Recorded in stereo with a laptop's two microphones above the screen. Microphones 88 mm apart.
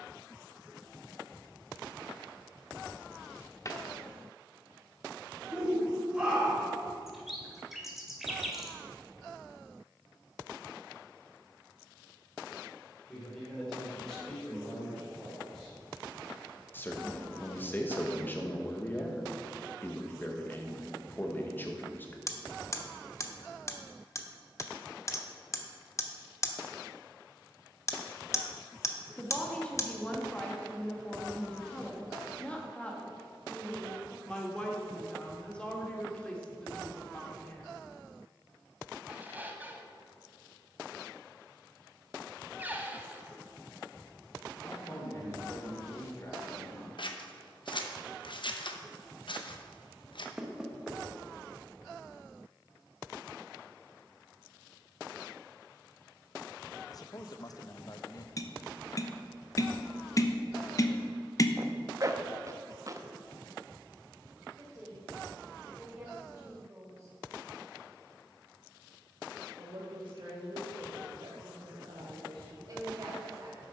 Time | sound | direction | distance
3.6 | a cupboard door | 35° left (ahead or behind) | 0.9 m
5.5 | a shout | 10° right (ahead or behind) | 2.5 m
7.1 | a bird | 5° right (ahead or behind) | 1.7 m
13.1 | a man speaking | 5° left (ahead or behind) | 2.5 m
16.7 | a man speaking | 20° left (ahead or behind) | 1.0 m
22.3 | hammering | 35° left (ahead or behind) | 0.9 m
29.2 | a woman speaking | 10° left (ahead or behind) | 1.1 m
34.2 | a woman speaking | 15° left (ahead or behind) | 2.5 m
39.1 | a squeak | 20° right (ahead or behind) | 1.1 m
44.6 | a man speaking | 40° left (ahead or behind) | 3.5 m
47.0 | scissors | 65° left (ahead or behind) | 0.7 m
50.4 | knocking | 10° right (ahead or behind) | 0.8 m
56.9 | a man speaking | 45° left (ahead or behind) | 0.6 m
58.4 | tapping | 40° left (ahead or behind) | 0.6 m
61.6 | a zipper | 35° right (ahead or behind) | 0.7 m
64.6 | a woman speaking | 15° right (ahead or behind) | 3.5 m
69.6 | a woman speaking | 65° right (ahead or behind) | 1.7 m
72.7 | a woman speaking | 45° right (ahead or behind) | 2.5 m